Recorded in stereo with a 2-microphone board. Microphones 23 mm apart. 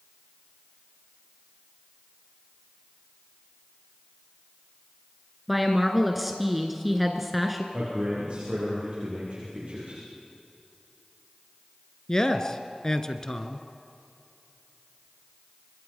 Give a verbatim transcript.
By a marvel of speed, he had the sash. Yes, answered Tom.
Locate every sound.
5.5 s a woman speaking: 5° right (ahead or behind), 1.7 m
7.7 s a man speaking: 45° right (ahead or behind), 7 m
12.1 s a man speaking: 25° left (ahead or behind), 1.3 m